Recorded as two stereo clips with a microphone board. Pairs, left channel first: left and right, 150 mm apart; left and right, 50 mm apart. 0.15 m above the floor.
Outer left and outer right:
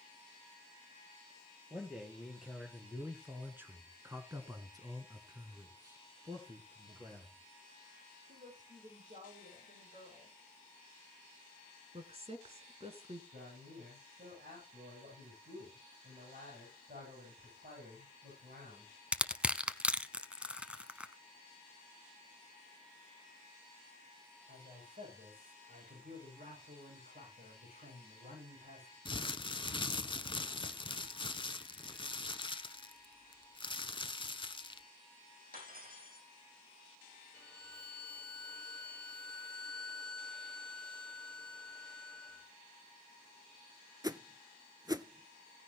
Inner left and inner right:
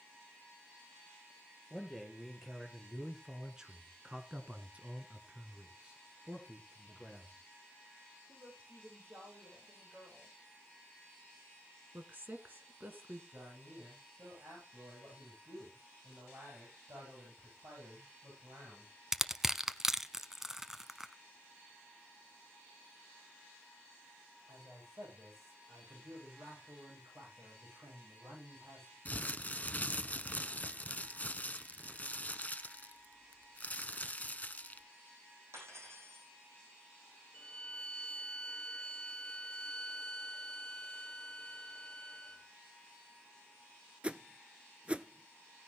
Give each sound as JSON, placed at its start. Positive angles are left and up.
{"t": 1.7, "sound": "a man speaking", "side_deg": -5, "distance_m": 3.5}
{"t": 8.3, "sound": "a woman speaking", "side_deg": -55, "distance_m": 7.0}
{"t": 11.9, "sound": "a woman speaking", "side_deg": -40, "distance_m": 1.9}
{"t": 13.3, "sound": "a man speaking", "side_deg": -75, "distance_m": 9.5}
{"t": 19.1, "sound": "crushing", "side_deg": -5, "distance_m": 0.7}
{"t": 24.5, "sound": "a man speaking", "side_deg": -85, "distance_m": 10.0}
{"t": 29.1, "sound": "crumpling", "side_deg": 35, "distance_m": 0.6}
{"t": 35.5, "sound": "cutlery clinking", "side_deg": -70, "distance_m": 5.0}
{"t": 37.3, "sound": "a violin", "side_deg": 10, "distance_m": 3.0}
{"t": 44.0, "sound": "a whoosh", "side_deg": -25, "distance_m": 0.5}